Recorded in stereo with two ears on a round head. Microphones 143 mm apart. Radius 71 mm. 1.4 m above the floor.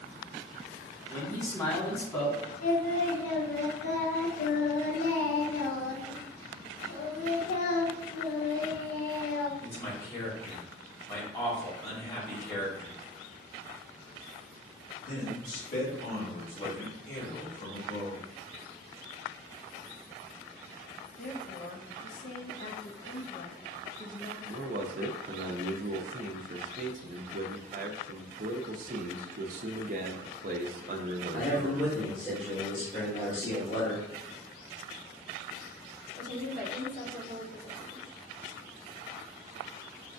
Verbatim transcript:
When he smiled and spoke, it's my character, my awful, unhappy character. Then sped onwards like an arrow from a bow. Therefore, the same kind of intellect is not. Nor was it an unusual thing for statesmen who had retired from political scenes to assume again a place under the. I have them with me, said James, spreading out a sealed letter.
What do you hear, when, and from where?
1.1 s a man speaking: 15° left (ahead or behind), 1.7 m
2.6 s singing: 60° left (ahead or behind), 1.2 m
9.6 s a man speaking: 20° left (ahead or behind), 1.6 m
15.1 s a man speaking: 30° left (ahead or behind), 2.0 m
21.2 s a woman speaking: 60° left (ahead or behind), 0.8 m
24.4 s a man speaking: 55° right (ahead or behind), 0.6 m
31.3 s a man speaking: 35° left (ahead or behind), 1.7 m
36.1 s a woman speaking: 50° left (ahead or behind), 1.9 m